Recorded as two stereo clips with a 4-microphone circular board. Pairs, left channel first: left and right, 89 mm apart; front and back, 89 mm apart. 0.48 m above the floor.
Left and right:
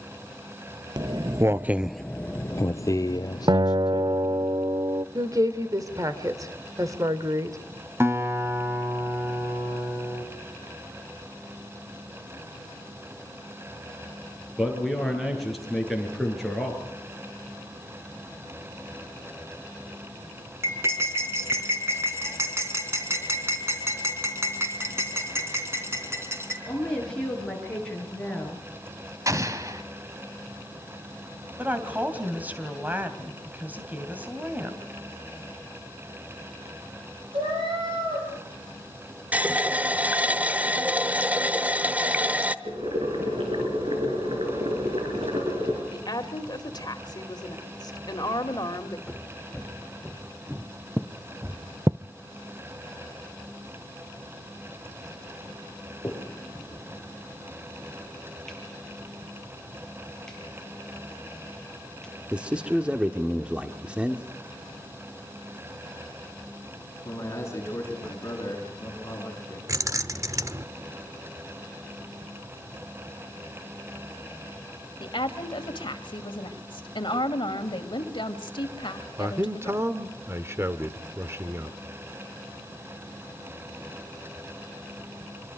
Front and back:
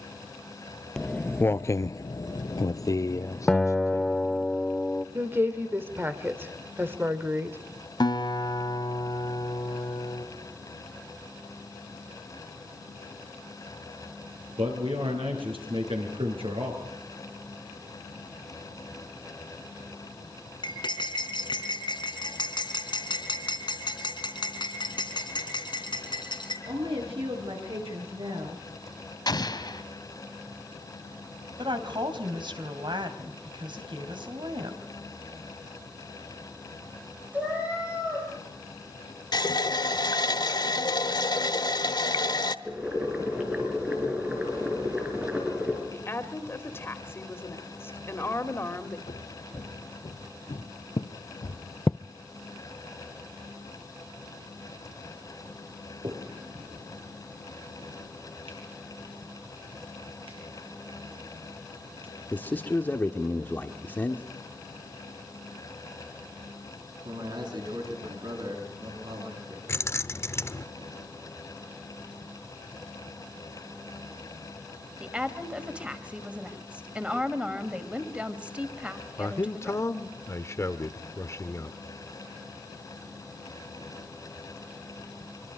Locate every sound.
1.0 s footsteps: 80° right, 0.7 m; by 4.5 s 55° left, 1.8 m
3.5 s a guitar: 80° right, 0.7 m
5.2 s a woman speaking: 120° right, 1.9 m
8.0 s a guitar: 30° right, 3 m
14.6 s a man speaking: straight behind, 6 m
20.6 s cutlery clinking: 30° right, 3.5 m
26.7 s a woman speaking: 170° left, 8 m
29.3 s an explosion: 40° right, 1.8 m
31.6 s a woman speaking: 160° right, 3.5 m
37.3 s a cat meowing: 105° right, 8 m
39.3 s a running tap: 20° right, 1.0 m
42.6 s boiling: 105° right, 6 m
45.9 s a woman speaking: 60° left, 2.5 m
49.1 s footsteps: straight ahead, 4 m; by 52.0 s 100° right, 0.5 m
56.0 s a finger snap: 170° left, 8.5 m
62.3 s a man speaking: 35° right, 1.3 m
67.0 s a man speaking: 145° left, 6.5 m
69.7 s keys jangling: 50° right, 0.8 m
75.0 s a woman speaking: 105° left, 2.5 m
79.2 s a man speaking: 45° right, 1.1 m